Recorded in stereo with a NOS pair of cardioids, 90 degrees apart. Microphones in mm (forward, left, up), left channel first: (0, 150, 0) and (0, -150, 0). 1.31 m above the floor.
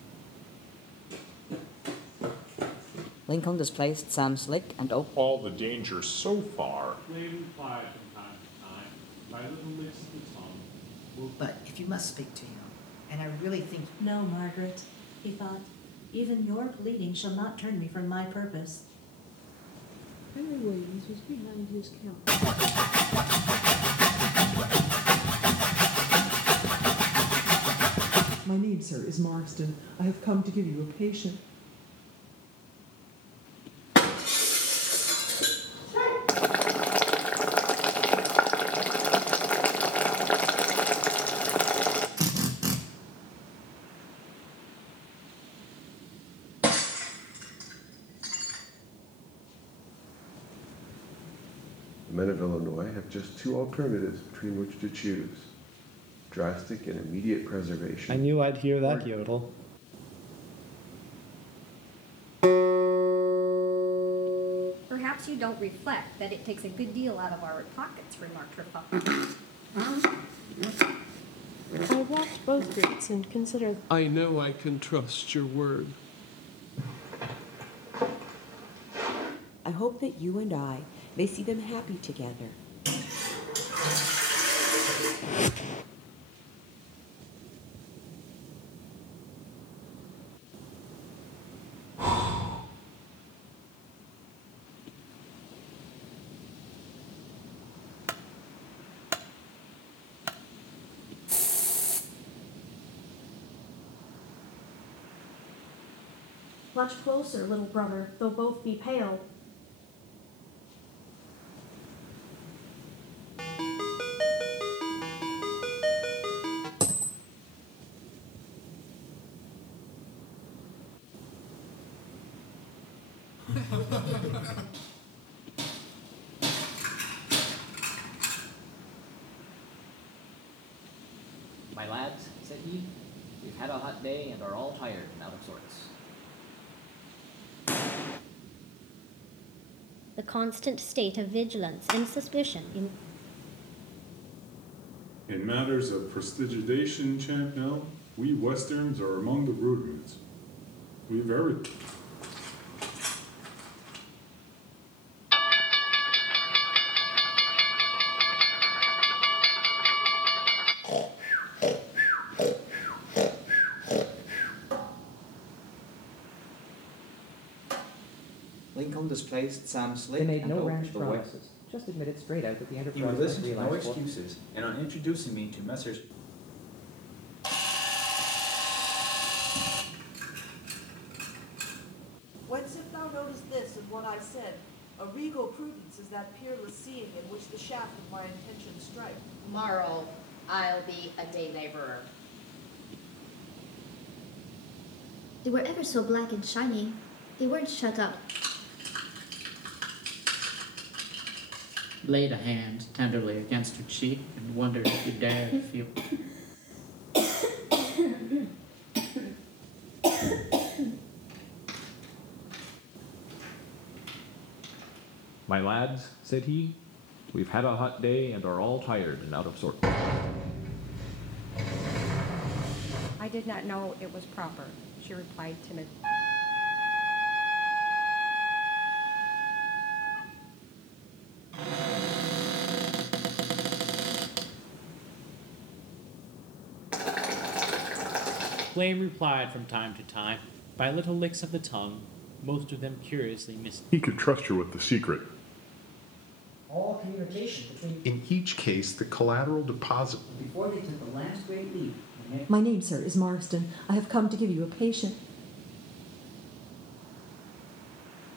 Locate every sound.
1.1 s running footsteps: 15° right, 5 m; by 3.1 s 40° right, 4 m
3.3 s a man speaking: 20° left, 0.6 m
5.2 s a man speaking: 20° right, 1.6 m
7.1 s a man speaking: 15° right, 4 m
11.4 s a man speaking: 60° left, 1.9 m
14.0 s a woman speaking: 15° left, 4.5 m
20.4 s a woman speaking: 35° left, 1.0 m
22.3 s sawing: 5° left, 1.7 m
28.4 s a woman speaking: 30° right, 1.2 m
34.0 s breaking glass: 45° left, 4 m
36.3 s boiling: 5° left, 0.9 m
42.2 s a drill: 10° right, 1.6 m
46.6 s breaking glass: 5° right, 5.5 m
52.1 s a man speaking: straight ahead, 1.6 m
58.1 s a man speaking: 25° right, 0.8 m
62.4 s a guitar: 25° right, 3.5 m
64.9 s a woman speaking: 55° right, 2.0 m
68.9 s chopping: 35° right, 1.2 m
71.9 s a woman speaking: 25° left, 0.7 m
73.9 s a woman speaking: 70° left, 0.6 m
76.8 s a zipper: 10° right, 3 m
79.7 s a woman speaking: 20° left, 0.7 m
82.8 s a toilet flushing: 35° right, 4.5 m
85.2 s a whoosh: 25° left, 0.5 m
92.0 s breathing: 10° right, 6.5 m
98.1 s a clunk: 10° right, 0.5 m
101.3 s a hiss: straight ahead, 1.4 m
106.8 s a woman speaking: 65° left, 1.0 m
113.4 s a ringtone: straight ahead, 1.5 m
116.8 s a dropped coin: 15° right, 2.0 m
123.4 s laughter: 65° left, 2.5 m
124.7 s a rattle: 20° right, 3 m
126.6 s a dropped coin: 35° left, 5 m
131.7 s a man speaking: 10° right, 2 m
137.7 s a pop: 5° left, 0.7 m
140.2 s a woman speaking: 25° right, 0.8 m
141.9 s crushing: straight ahead, 2.5 m
145.3 s a man speaking: 30° right, 3.5 m
151.6 s footsteps: straight ahead, 4.5 m
155.3 s a bell: 5° left, 0.6 m
160.8 s snoring: 25° left, 1.1 m
164.7 s a cupboard door: 45° right, 3.5 m
168.8 s a man speaking: 30° right, 2.5 m
170.2 s a man speaking: 15° left, 1.1 m
172.9 s a man speaking: 15° left, 4 m
177.4 s a camera shutter: 15° left, 2.5 m
179.9 s a dropped coin: 30° right, 5 m
182.5 s a woman speaking: 20° left, 3 m
189.4 s a woman speaking: 50° left, 3 m
195.4 s a woman speaking: 40° left, 1.9 m
198.3 s keys jangling: 30° right, 3.5 m
202.0 s a man speaking: 45° right, 2.5 m
204.8 s a cough: 20° right, 2.5 m
211.3 s footsteps: 20° right, 6 m
215.5 s a man speaking: 65° left, 0.6 m
219.8 s a sliding door: straight ahead, 4.5 m
223.2 s a woman speaking: 5° left, 1.5 m
226.0 s a trumpet: 5° right, 5 m
231.5 s a cupboard door: 70° right, 1.2 m
236.9 s boiling: 5° right, 4 m
238.8 s a man speaking: 30° right, 1.0 m
243.9 s a man speaking: 5° left, 0.7 m
246.7 s a man speaking: 25° right, 6 m
248.1 s a man speaking: 60° left, 1.0 m
250.3 s a man speaking: 20° right, 6 m
252.5 s a woman speaking: 15° right, 0.8 m